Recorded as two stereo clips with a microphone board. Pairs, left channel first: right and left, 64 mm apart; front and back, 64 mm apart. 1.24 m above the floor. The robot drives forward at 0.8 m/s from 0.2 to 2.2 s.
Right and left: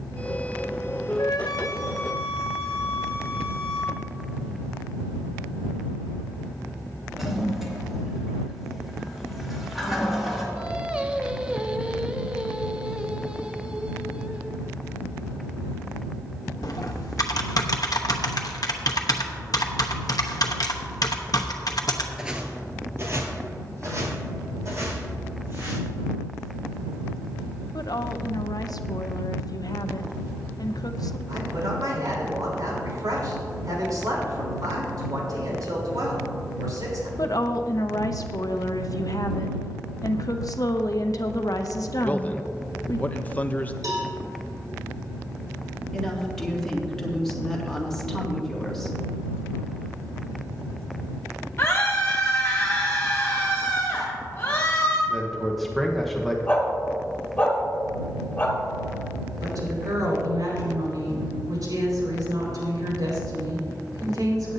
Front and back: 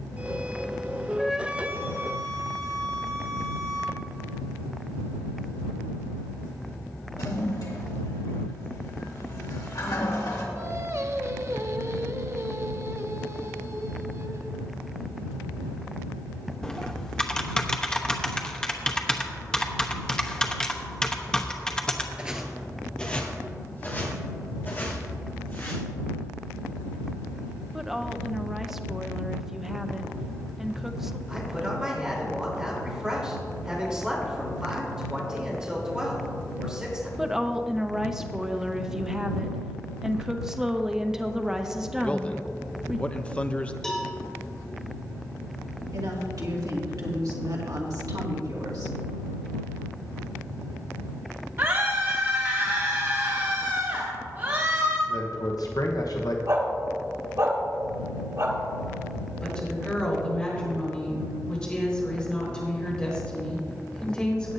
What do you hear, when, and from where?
1.2 s a flute: 85° right, 0.6 m; by 4.1 s 140° right, 1.0 m
7.2 s a toilet flushing: 5° left, 2 m
10.6 s singing: 160° left, 0.6 m
16.6 s typing on a keyboard: 80° right, 0.9 m
22.2 s footsteps: 160° left, 1.3 m; by 25.8 s 50° left, 5.5 m
27.7 s a woman speaking: 95° right, 0.7 m
31.3 s a man speaking: 100° left, 3.5 m
37.2 s a woman speaking: 100° right, 0.9 m
42.0 s a man speaking: 50° right, 0.6 m
43.8 s a cowbell: 80° left, 3.5 m
45.9 s a woman speaking: 175° right, 2 m
51.6 s a scream: 135° right, 1.8 m
55.1 s a man speaking: straight ahead, 1.1 m
56.5 s a dog barking: 160° right, 2.5 m
59.4 s a woman speaking: 75° left, 4.5 m